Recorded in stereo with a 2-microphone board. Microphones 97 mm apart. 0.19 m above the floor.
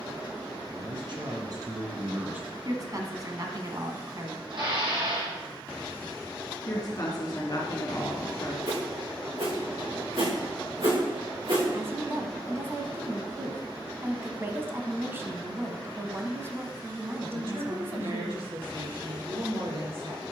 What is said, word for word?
This child is too old to use. Jetzt kannst du es knocking it off. Here's the constants are knocking it all off. One of the greatest admiration in the world for one whose work for humanity is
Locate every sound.
0.7 s a man speaking: 60° right (ahead or behind), 2.5 m; by 2.5 s 15° right (ahead or behind), 2.5 m
2.6 s a woman speaking: 40° right (ahead or behind), 1.3 m
4.5 s dishes clattering: 60° right (ahead or behind), 4.5 m
6.7 s a woman speaking: 40° left (ahead or behind), 2.5 m
8.7 s a whoosh: 65° right (ahead or behind), 3.5 m
11.7 s a woman speaking: 25° right (ahead or behind), 1.1 m
17.3 s a woman speaking: 70° right (ahead or behind), 3.5 m